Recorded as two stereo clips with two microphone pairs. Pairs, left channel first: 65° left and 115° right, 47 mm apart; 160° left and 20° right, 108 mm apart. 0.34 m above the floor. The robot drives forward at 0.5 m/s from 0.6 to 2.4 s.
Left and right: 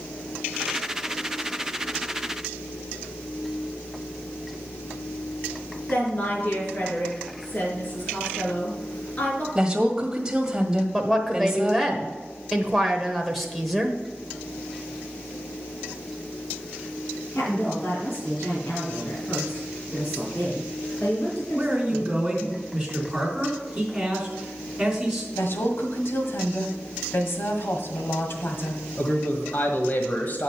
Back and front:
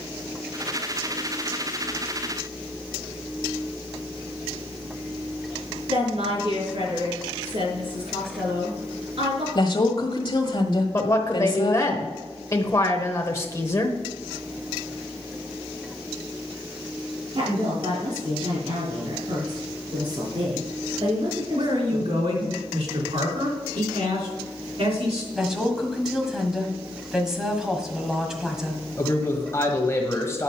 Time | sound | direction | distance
5.9 | a woman speaking | 10° left | 5 m
9.6 | a woman speaking | straight behind | 1.6 m
10.9 | a woman speaking | 160° left | 1.0 m
17.3 | a woman speaking | 10° left | 4 m
21.5 | a man speaking | 35° right | 3.5 m
25.4 | a woman speaking | 65° left | 1.6 m
29.0 | a man speaking | 105° left | 1.5 m